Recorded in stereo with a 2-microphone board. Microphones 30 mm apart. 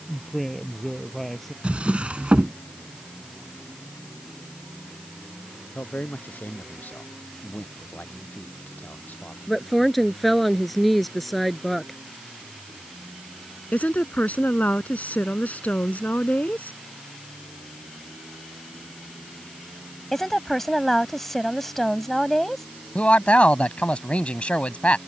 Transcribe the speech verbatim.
Pray, observe, action. Felt very much ashamed of himself. He winked with lightning feet to tell his father. But Thornton fell on his knees beside Buck. Isn't a person allowed to sit on the stones nowadays? Isn't a person allowed to sit on the stones nowadays? Who art thou that comest ranging Sherwood's path?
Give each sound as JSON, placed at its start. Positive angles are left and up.
{"t": 0.1, "sound": "a woman speaking", "side_deg": 5}
{"t": 1.6, "sound": "a drawer", "side_deg": -45}
{"t": 5.7, "sound": "a man speaking", "side_deg": 75}
{"t": 9.5, "sound": "a woman speaking", "side_deg": 5}
{"t": 13.7, "sound": "a woman speaking", "side_deg": 60}
{"t": 20.1, "sound": "a woman speaking", "side_deg": 10}
{"t": 22.9, "sound": "a man speaking", "side_deg": 45}